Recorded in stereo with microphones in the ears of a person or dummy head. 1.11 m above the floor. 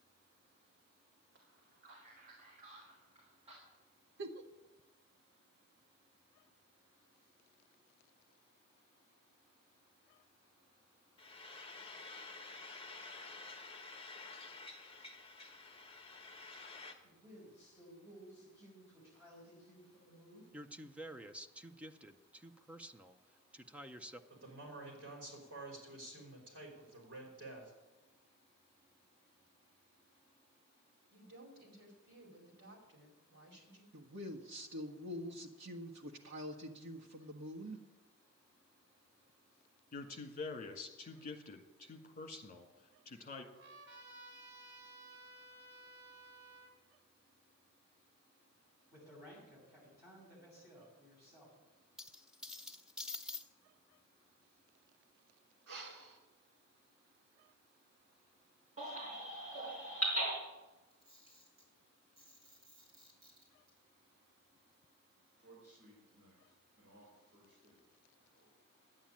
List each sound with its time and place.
1.4 s a man speaking: 65° right (ahead or behind), 2 m; by 3.6 s 35° right (ahead or behind), 3.5 m
4.2 s a giggle: 70° right (ahead or behind), 1.0 m
11.2 s frying: 30° left (ahead or behind), 1.1 m
17.0 s a man speaking: 10° right (ahead or behind), 4.5 m
20.5 s a man speaking: 10° right (ahead or behind), 0.5 m
24.3 s a man speaking: 75° right (ahead or behind), 5 m
31.1 s a woman speaking: 75° right (ahead or behind), 4.5 m
33.9 s a man speaking: 75° right (ahead or behind), 1.4 m
39.9 s a man speaking: 40° left (ahead or behind), 1.6 m
43.5 s a trumpet: 75° right (ahead or behind), 3 m
48.9 s a man speaking: 10° right (ahead or behind), 7 m
52.0 s a dropped coin: 5° right (ahead or behind), 1.3 m
55.7 s breathing: 65° right (ahead or behind), 2.5 m
58.8 s a baby crying: 40° right (ahead or behind), 4.5 m
60.9 s a camera shutter: 55° right (ahead or behind), 5 m
65.4 s a man speaking: 60° right (ahead or behind), 5 m